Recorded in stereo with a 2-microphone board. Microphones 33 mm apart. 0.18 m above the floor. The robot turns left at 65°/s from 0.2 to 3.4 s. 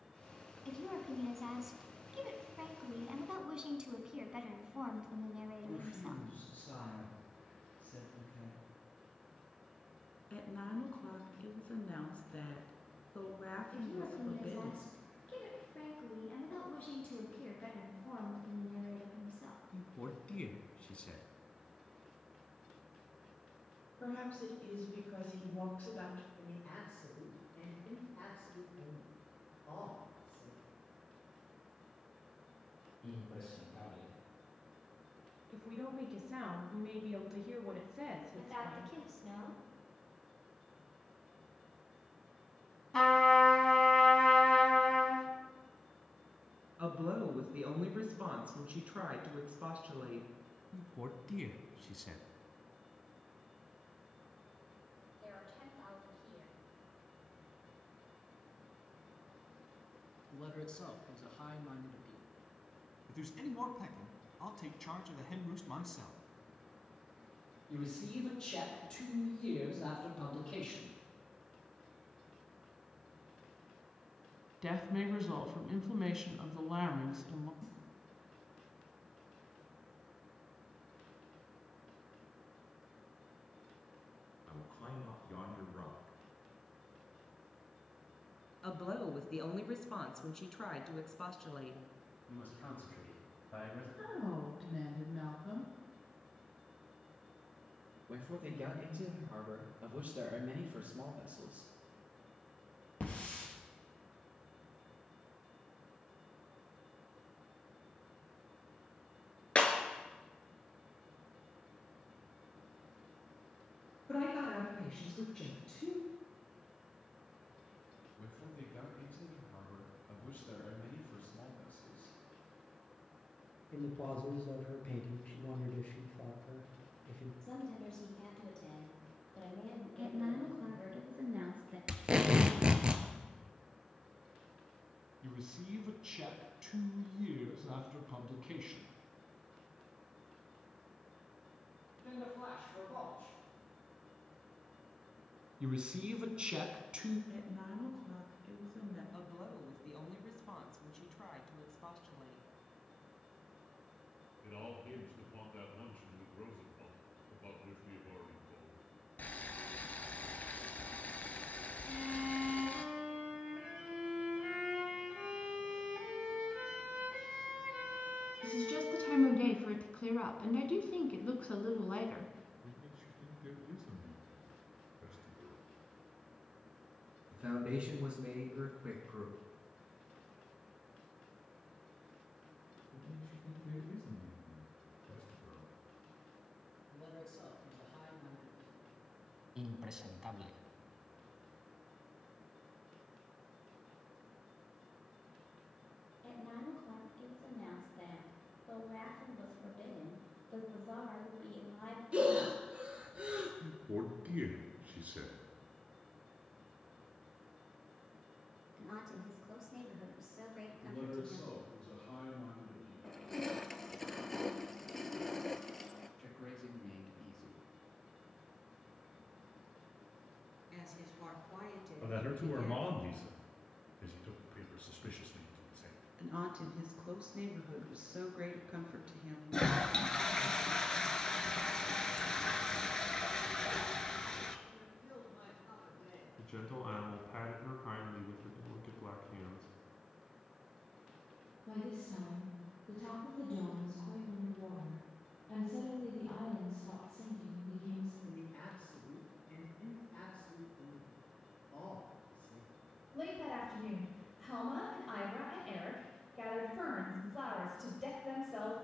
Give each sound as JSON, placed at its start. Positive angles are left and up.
{"t": 0.7, "sound": "a woman speaking", "azimuth_deg": 50, "distance_m": 1.6}
{"t": 5.6, "sound": "a woman speaking", "side_deg": 65, "distance_m": 3.5}
{"t": 10.3, "sound": "a woman speaking", "side_deg": 45, "distance_m": 1.8}
{"t": 13.7, "sound": "a woman speaking", "side_deg": 55, "distance_m": 2.5}
{"t": 19.7, "sound": "a man speaking", "side_deg": 35, "distance_m": 1.3}
{"t": 24.0, "sound": "a woman speaking", "side_deg": 60, "distance_m": 6.5}
{"t": 26.4, "sound": "a man speaking", "side_deg": 75, "distance_m": 6.0}
{"t": 33.0, "sound": "a man speaking", "side_deg": 40, "distance_m": 4.0}
{"t": 35.5, "sound": "a woman speaking", "side_deg": -15, "distance_m": 2.5}
{"t": 38.4, "sound": "a woman speaking", "side_deg": 0, "distance_m": 5.0}
{"t": 42.9, "sound": "a trumpet", "side_deg": 20, "distance_m": 1.4}
{"t": 46.8, "sound": "a woman speaking", "side_deg": -50, "distance_m": 2.0}
{"t": 50.7, "sound": "a man speaking", "side_deg": 0, "distance_m": 1.1}
{"t": 55.2, "sound": "a woman speaking", "side_deg": 5, "distance_m": 6.0}
{"t": 60.3, "sound": "a man speaking", "side_deg": 30, "distance_m": 1.3}
{"t": 63.1, "sound": "a man speaking", "side_deg": 10, "distance_m": 1.1}
{"t": 67.7, "sound": "a man speaking", "side_deg": 35, "distance_m": 6.5}
{"t": 74.6, "sound": "a woman speaking", "side_deg": -15, "distance_m": 1.1}
{"t": 77.6, "sound": "a snare drum", "side_deg": 5, "distance_m": 3.5}
{"t": 84.5, "sound": "a man speaking", "side_deg": 45, "distance_m": 2.5}
{"t": 88.6, "sound": "a woman speaking", "side_deg": 15, "distance_m": 1.5}
{"t": 92.3, "sound": "a man speaking", "side_deg": 80, "distance_m": 6.5}
{"t": 94.0, "sound": "a woman speaking", "side_deg": 0, "distance_m": 3.0}
{"t": 98.1, "sound": "a man speaking", "side_deg": -45, "distance_m": 4.0}
{"t": 103.0, "sound": "a hiss", "side_deg": 50, "distance_m": 4.0}
{"t": 109.5, "sound": "breaking glass", "side_deg": 35, "distance_m": 1.7}
{"t": 114.1, "sound": "a woman speaking", "side_deg": 25, "distance_m": 2.5}
{"t": 118.2, "sound": "a man speaking", "side_deg": 60, "distance_m": 4.5}
{"t": 123.7, "sound": "a man speaking", "side_deg": 50, "distance_m": 3.0}
{"t": 127.4, "sound": "a woman speaking", "side_deg": 25, "distance_m": 4.0}
{"t": 130.0, "sound": "a woman speaking", "side_deg": -55, "distance_m": 1.9}
{"t": 131.9, "sound": "tape being pulled", "side_deg": -30, "distance_m": 1.1}
{"t": 135.2, "sound": "a man speaking", "side_deg": -20, "distance_m": 1.3}
{"t": 142.0, "sound": "a man speaking", "side_deg": 65, "distance_m": 5.5}
{"t": 145.6, "sound": "a man speaking", "side_deg": -35, "distance_m": 1.6}
{"t": 147.3, "sound": "a woman speaking", "side_deg": 5, "distance_m": 3.0}
{"t": 149.1, "sound": "a woman speaking", "side_deg": 15, "distance_m": 1.5}
{"t": 154.4, "sound": "a man speaking", "side_deg": 50, "distance_m": 4.0}
{"t": 159.2, "sound": "boiling", "side_deg": 60, "distance_m": 0.8}
{"t": 161.8, "sound": "a violin", "side_deg": -35, "distance_m": 4.5}
{"t": 168.4, "sound": "a woman speaking", "side_deg": 45, "distance_m": 1.5}
{"t": 172.6, "sound": "a man speaking", "side_deg": -20, "distance_m": 3.0}
{"t": 177.3, "sound": "a man speaking", "side_deg": -35, "distance_m": 2.0}
{"t": 182.9, "sound": "a man speaking", "side_deg": 45, "distance_m": 2.5}
{"t": 186.9, "sound": "a man speaking", "side_deg": 20, "distance_m": 5.5}
{"t": 189.6, "sound": "a man speaking", "side_deg": -20, "distance_m": 1.0}
{"t": 196.2, "sound": "a woman speaking", "side_deg": 40, "distance_m": 5.0}
{"t": 202.1, "sound": "breathing", "side_deg": -40, "distance_m": 2.0}
{"t": 203.6, "sound": "a man speaking", "side_deg": -55, "distance_m": 2.5}
{"t": 208.8, "sound": "a woman speaking", "side_deg": -5, "distance_m": 3.5}
{"t": 210.8, "sound": "a man speaking", "side_deg": 30, "distance_m": 6.5}
{"t": 213.0, "sound": "crushing", "side_deg": 10, "distance_m": 0.8}
{"t": 216.2, "sound": "a man speaking", "side_deg": 15, "distance_m": 3.5}
{"t": 220.7, "sound": "a woman speaking", "side_deg": -5, "distance_m": 3.0}
{"t": 222.0, "sound": "a man speaking", "side_deg": 45, "distance_m": 3.0}
{"t": 226.2, "sound": "a woman speaking", "side_deg": -40, "distance_m": 3.0}
{"t": 229.5, "sound": "a toilet flushing", "side_deg": 25, "distance_m": 0.9}
{"t": 234.7, "sound": "a man speaking", "side_deg": 70, "distance_m": 4.5}
{"t": 236.4, "sound": "a man speaking", "side_deg": 25, "distance_m": 1.4}
{"t": 241.7, "sound": "a woman speaking", "side_deg": 35, "distance_m": 6.0}
{"t": 248.2, "sound": "a man speaking", "side_deg": 45, "distance_m": 4.0}
{"t": 253.1, "sound": "a woman speaking", "side_deg": 0, "distance_m": 3.5}